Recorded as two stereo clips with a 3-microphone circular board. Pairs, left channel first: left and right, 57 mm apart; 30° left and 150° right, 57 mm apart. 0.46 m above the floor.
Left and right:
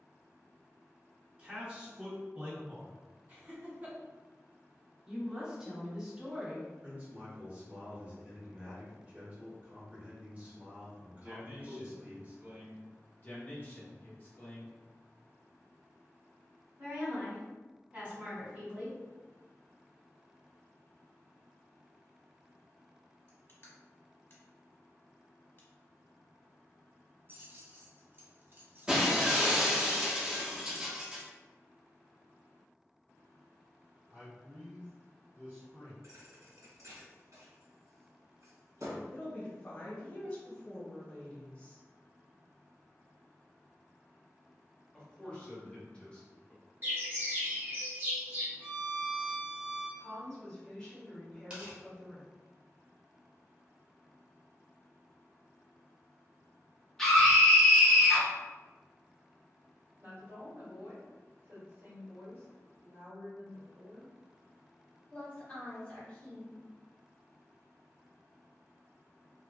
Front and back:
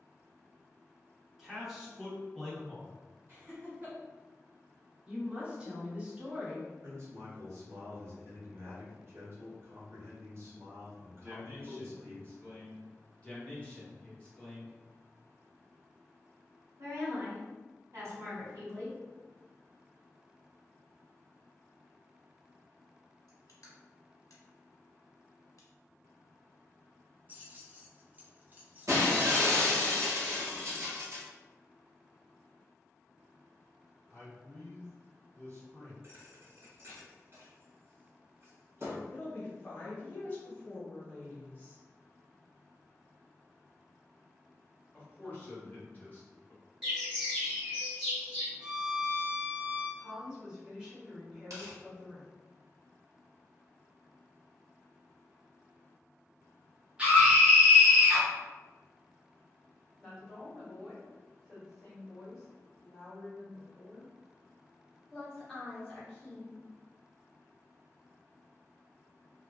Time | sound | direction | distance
1.4 | a man speaking | 70° right | 0.7 m
3.3 | laughter | 135° right | 1.7 m
5.1 | a woman speaking | 145° right | 0.7 m
6.8 | a man speaking | 145° right | 1.1 m
11.2 | a man speaking | 140° right | 1.9 m
13.2 | a man speaking | 85° left | 0.9 m
16.8 | a woman speaking | 150° right | 1.5 m
23.3 | crushing | 40° left | 0.8 m
27.3 | keys jangling | 110° right | 0.5 m
28.9 | breaking glass | 160° right | 1.0 m
34.1 | a man speaking | 135° right | 1.7 m
36.0 | a thud | 110° right | 1.1 m
39.1 | a woman speaking | 65° left | 0.9 m
44.9 | a man speaking | 40° left | 1.0 m
46.8 | a bird | 70° right | 1.6 m
48.6 | a violin | 140° left | 1.5 m
50.0 | a woman speaking | 145° left | 1.6 m
51.5 | tearing paper | 160° right | 1.0 m
57.0 | a scream | 160° left | 0.9 m
60.0 | a woman speaking | 70° right | 1.5 m
65.1 | a woman speaking | 95° left | 1.3 m